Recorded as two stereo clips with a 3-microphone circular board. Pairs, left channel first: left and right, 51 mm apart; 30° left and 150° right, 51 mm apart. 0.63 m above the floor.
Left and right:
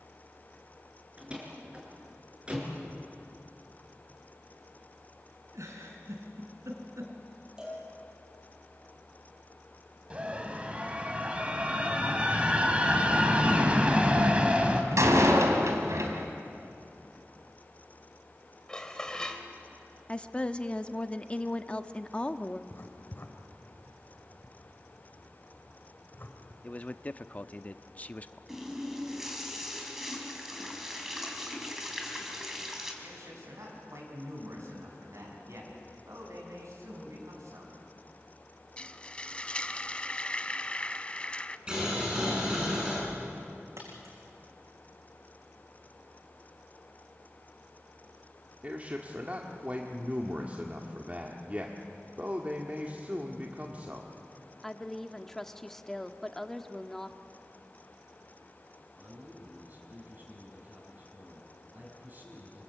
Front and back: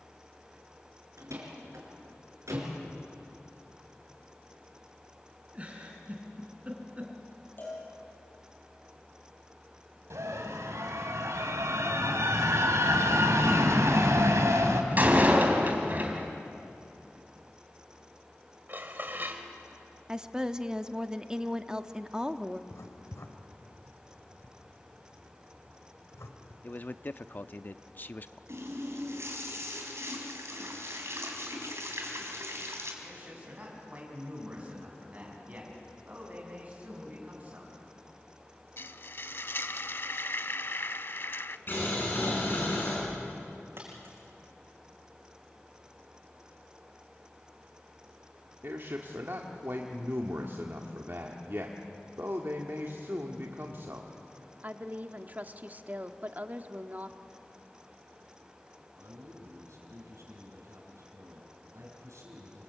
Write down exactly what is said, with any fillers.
I suppose he knows more than anyone else in all the world. It was with difficulty that she was... Airships are not quite numerous enough for that yet, though they may soon become so. Airships are not quite numerous enough for that yet, though they may soon become so. I believe and trust you still, but others will not.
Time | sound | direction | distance
1.2 | a door slam | 160° right | 5.5 m
5.5 | a giggle | 85° right | 3.5 m
7.6 | a cowbell | 15° right | 8 m
10.1 | a scream | 155° right | 3.5 m
14.9 | a door slam | 95° right | 3 m
18.7 | dishes clattering | 165° left | 2.0 m
20.1 | a woman speaking | 145° left | 0.9 m
22.7 | writing | 45° left | 2 m
26.6 | a man speaking | 50° left | 0.6 m
28.5 | a running tap | 175° right | 3.5 m
33.0 | a man speaking | 85° right | 6.5 m
38.8 | frying | 30° left | 0.7 m
41.7 | boiling | 15° right | 8 m
43.8 | a dropped coin | 110° right | 7 m
48.6 | a man speaking | 140° right | 1.6 m
54.6 | a woman speaking | 170° left | 1.1 m
59.0 | a man speaking | 140° right | 5.5 m